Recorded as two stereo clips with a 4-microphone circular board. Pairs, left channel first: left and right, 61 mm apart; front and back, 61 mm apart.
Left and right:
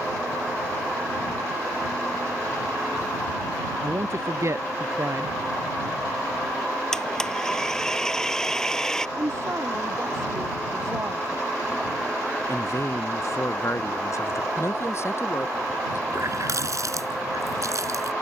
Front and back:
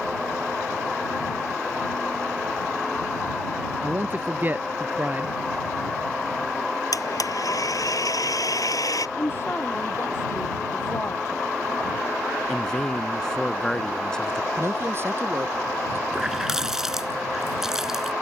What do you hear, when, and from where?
3.8 s a man speaking: 125° right
6.9 s a blender: 10° left
9.2 s a woman speaking: 50° right
12.5 s a man speaking: 75° left
14.6 s a man speaking: 130° left
16.1 s a running tap: 100° right